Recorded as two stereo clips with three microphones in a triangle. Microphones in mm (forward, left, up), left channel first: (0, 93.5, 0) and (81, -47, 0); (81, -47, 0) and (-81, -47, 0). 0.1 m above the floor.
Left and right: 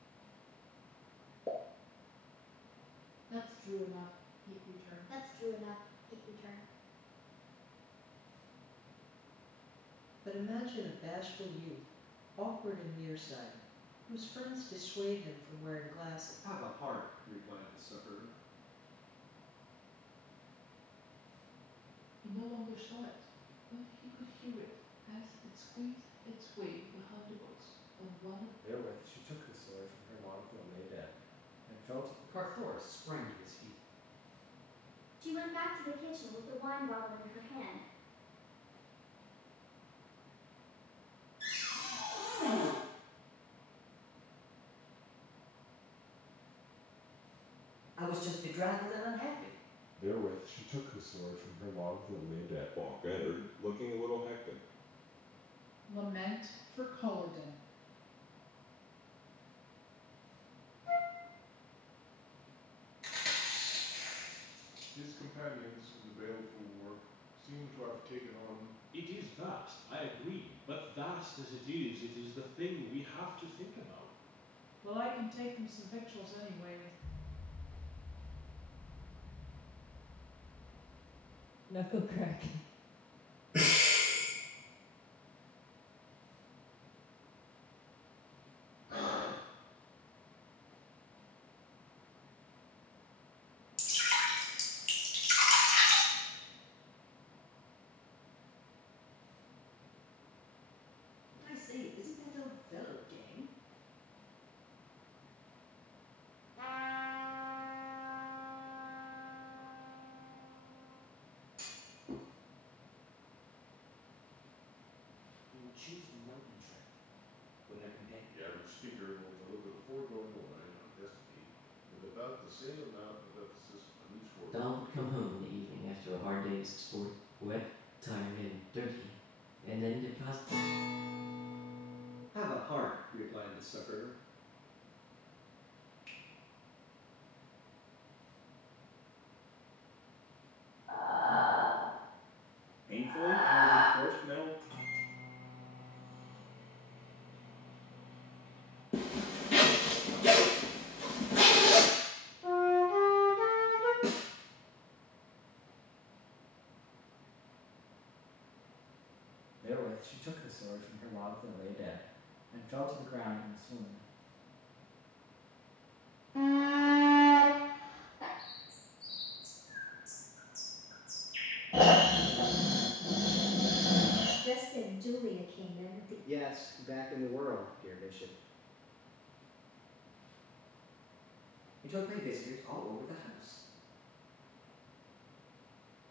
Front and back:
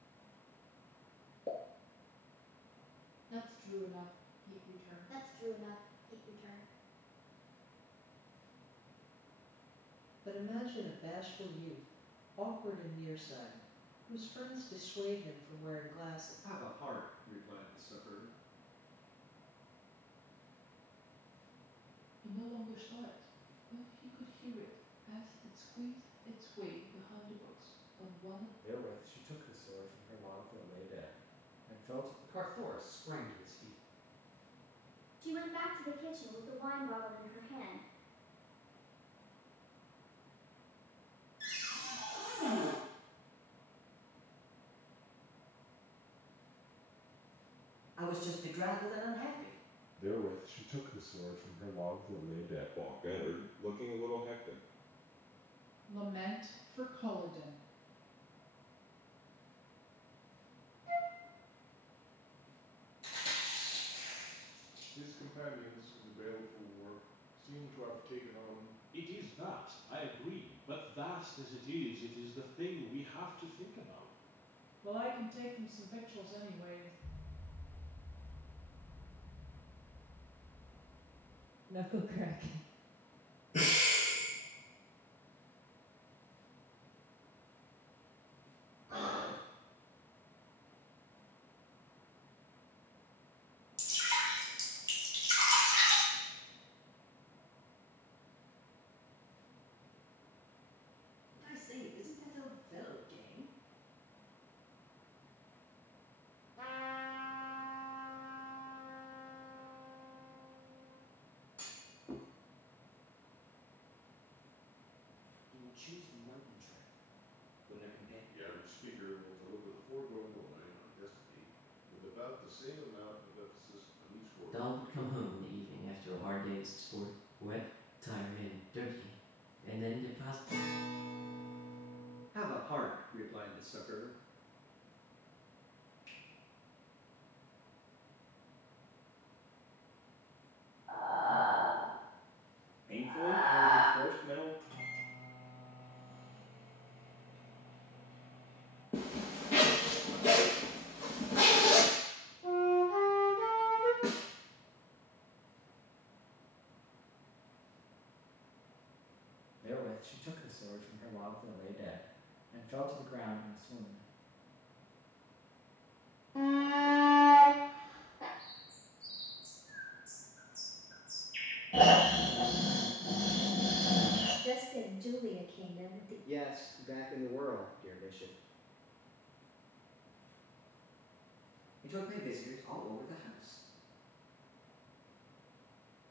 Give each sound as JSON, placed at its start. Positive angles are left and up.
{"t": 1.5, "sound": "a pop", "azimuth_deg": 10, "distance_m": 0.5}
{"t": 3.3, "sound": "a woman speaking", "azimuth_deg": 0, "distance_m": 1.8}
{"t": 5.1, "sound": "a woman speaking", "azimuth_deg": 10, "distance_m": 1.5}
{"t": 10.2, "sound": "a woman speaking", "azimuth_deg": 30, "distance_m": 1.6}
{"t": 16.4, "sound": "a man speaking", "azimuth_deg": -35, "distance_m": 1.7}
{"t": 22.2, "sound": "a woman speaking", "azimuth_deg": 130, "distance_m": 1.7}
{"t": 28.6, "sound": "a man speaking", "azimuth_deg": -25, "distance_m": 1.1}
{"t": 32.3, "sound": "a man speaking", "azimuth_deg": 150, "distance_m": 1.6}
{"t": 35.2, "sound": "a woman speaking", "azimuth_deg": -70, "distance_m": 1.3}
{"t": 41.4, "sound": "a cupboard door", "azimuth_deg": 155, "distance_m": 1.1}
{"t": 48.0, "sound": "a man speaking", "azimuth_deg": -45, "distance_m": 1.5}
{"t": 50.0, "sound": "a man speaking", "azimuth_deg": -75, "distance_m": 1.2}
{"t": 52.8, "sound": "a man speaking", "azimuth_deg": 65, "distance_m": 1.8}
{"t": 55.9, "sound": "a woman speaking", "azimuth_deg": 175, "distance_m": 1.3}
{"t": 60.9, "sound": "a flute", "azimuth_deg": 45, "distance_m": 1.2}
{"t": 63.0, "sound": "chewing", "azimuth_deg": 35, "distance_m": 1.2}
{"t": 65.0, "sound": "a man speaking", "azimuth_deg": 30, "distance_m": 1.2}
{"t": 68.9, "sound": "a man speaking", "azimuth_deg": 15, "distance_m": 1.1}
{"t": 74.8, "sound": "a woman speaking", "azimuth_deg": -145, "distance_m": 1.4}
{"t": 77.0, "sound": "an explosion", "azimuth_deg": 40, "distance_m": 1.1}
{"t": 81.7, "sound": "a crack", "azimuth_deg": 170, "distance_m": 0.6}
{"t": 83.5, "sound": "breathing", "azimuth_deg": 20, "distance_m": 1.1}
{"t": 88.9, "sound": "breathing", "azimuth_deg": 110, "distance_m": 1.0}
{"t": 93.8, "sound": "dripping", "azimuth_deg": 120, "distance_m": 0.8}
{"t": 101.3, "sound": "a man speaking", "azimuth_deg": 45, "distance_m": 1.7}
{"t": 106.6, "sound": "a trumpet", "azimuth_deg": 60, "distance_m": 0.6}
{"t": 111.6, "sound": "a clunk", "azimuth_deg": -80, "distance_m": 0.7}
{"t": 115.5, "sound": "a man speaking", "azimuth_deg": 15, "distance_m": 1.8}
{"t": 118.3, "sound": "a man speaking", "azimuth_deg": -5, "distance_m": 1.6}
{"t": 124.5, "sound": "a man speaking", "azimuth_deg": -50, "distance_m": 1.4}
{"t": 130.5, "sound": "a guitar", "azimuth_deg": 100, "distance_m": 1.7}
{"t": 132.3, "sound": "a man speaking", "azimuth_deg": 105, "distance_m": 1.3}
{"t": 136.1, "sound": "a finger snap", "azimuth_deg": 40, "distance_m": 1.5}
{"t": 140.9, "sound": "breathing", "azimuth_deg": 105, "distance_m": 1.3}
{"t": 142.9, "sound": "a man speaking", "azimuth_deg": 65, "distance_m": 1.3}
{"t": 144.6, "sound": "a microwave", "azimuth_deg": 65, "distance_m": 1.4}
{"t": 148.9, "sound": "a zipper", "azimuth_deg": 75, "distance_m": 0.8}
{"t": 152.4, "sound": "a flute", "azimuth_deg": 35, "distance_m": 0.9}
{"t": 154.0, "sound": "a snare drum", "azimuth_deg": -60, "distance_m": 0.7}
{"t": 159.6, "sound": "a man speaking", "azimuth_deg": 60, "distance_m": 1.2}
{"t": 166.3, "sound": "a shout", "azimuth_deg": 60, "distance_m": 1.5}
{"t": 168.4, "sound": "a bird", "azimuth_deg": 80, "distance_m": 0.7}
{"t": 171.7, "sound": "snoring", "azimuth_deg": 10, "distance_m": 1.0}
{"t": 174.4, "sound": "a woman speaking", "azimuth_deg": 95, "distance_m": 1.4}
{"t": 176.2, "sound": "a man speaking", "azimuth_deg": 65, "distance_m": 1.7}
{"t": 181.8, "sound": "a man speaking", "azimuth_deg": -45, "distance_m": 1.7}